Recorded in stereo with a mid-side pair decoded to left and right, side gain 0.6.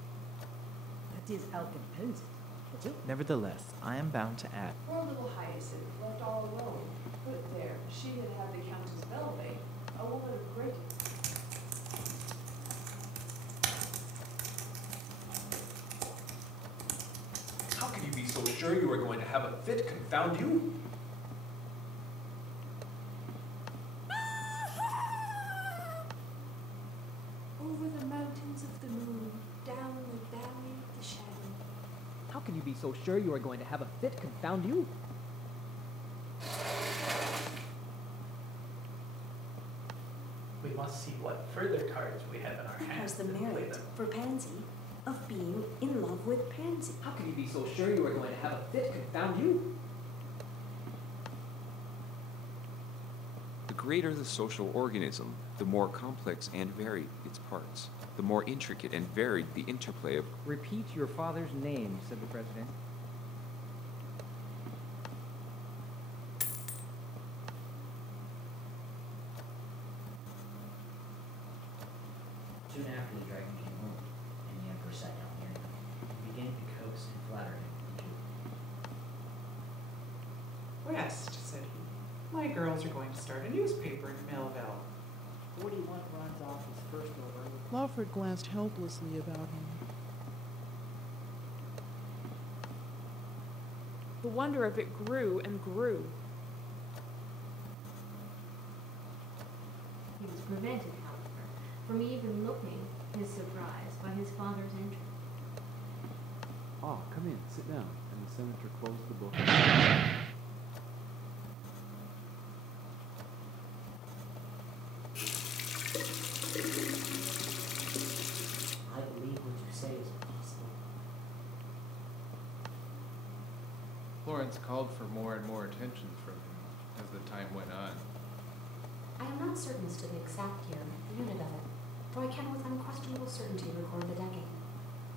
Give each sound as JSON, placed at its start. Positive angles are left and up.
{"t": 1.1, "sound": "a man speaking", "azimuth_deg": -35, "distance_m": 1.4}
{"t": 3.0, "sound": "a man speaking", "azimuth_deg": -15, "distance_m": 0.5}
{"t": 4.8, "sound": "a woman speaking", "azimuth_deg": -65, "distance_m": 7.0}
{"t": 10.9, "sound": "typing on a keyboard", "azimuth_deg": -70, "distance_m": 2.0}
{"t": 17.8, "sound": "a man speaking", "azimuth_deg": 35, "distance_m": 5.5}
{"t": 24.1, "sound": "laughter", "azimuth_deg": 10, "distance_m": 1.7}
{"t": 27.6, "sound": "a woman speaking", "azimuth_deg": -20, "distance_m": 4.5}
{"t": 32.3, "sound": "a man speaking", "azimuth_deg": 30, "distance_m": 0.5}
{"t": 36.4, "sound": "a sliding door", "azimuth_deg": -10, "distance_m": 1.8}
{"t": 40.6, "sound": "a man speaking", "azimuth_deg": -45, "distance_m": 8.5}
{"t": 42.8, "sound": "a woman speaking", "azimuth_deg": 35, "distance_m": 3.5}
{"t": 47.0, "sound": "a man speaking", "azimuth_deg": 65, "distance_m": 2.5}
{"t": 53.7, "sound": "a man speaking", "azimuth_deg": 55, "distance_m": 0.6}
{"t": 60.5, "sound": "a man speaking", "azimuth_deg": 10, "distance_m": 0.8}
{"t": 66.4, "sound": "a dropped coin", "azimuth_deg": 30, "distance_m": 1.8}
{"t": 72.7, "sound": "a man speaking", "azimuth_deg": -20, "distance_m": 4.0}
{"t": 80.8, "sound": "a woman speaking", "azimuth_deg": 0, "distance_m": 5.0}
{"t": 85.6, "sound": "a man speaking", "azimuth_deg": 45, "distance_m": 2.5}
{"t": 87.7, "sound": "a woman speaking", "azimuth_deg": 0, "distance_m": 0.5}
{"t": 94.2, "sound": "a woman speaking", "azimuth_deg": 20, "distance_m": 1.0}
{"t": 100.2, "sound": "a woman speaking", "azimuth_deg": -55, "distance_m": 9.5}
{"t": 106.8, "sound": "a man speaking", "azimuth_deg": -55, "distance_m": 0.7}
{"t": 109.3, "sound": "a door slam", "azimuth_deg": -40, "distance_m": 0.5}
{"t": 115.2, "sound": "a running tap", "azimuth_deg": 45, "distance_m": 1.1}
{"t": 118.9, "sound": "a man speaking", "azimuth_deg": -30, "distance_m": 5.0}
{"t": 124.3, "sound": "a man speaking", "azimuth_deg": 10, "distance_m": 1.8}
{"t": 129.2, "sound": "a woman speaking", "azimuth_deg": 20, "distance_m": 6.0}